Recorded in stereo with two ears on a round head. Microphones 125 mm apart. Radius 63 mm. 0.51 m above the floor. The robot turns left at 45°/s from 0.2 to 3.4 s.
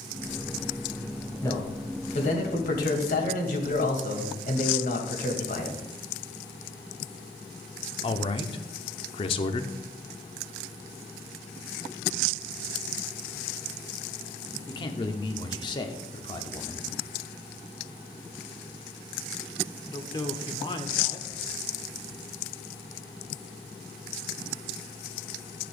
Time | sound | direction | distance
1.4 | a man speaking | 160° left | 3 m
8.0 | a man speaking | 40° left (ahead or behind) | 0.8 m
14.7 | a man speaking | 35° left (ahead or behind) | 1.0 m
19.9 | a woman speaking | 35° left (ahead or behind) | 1.1 m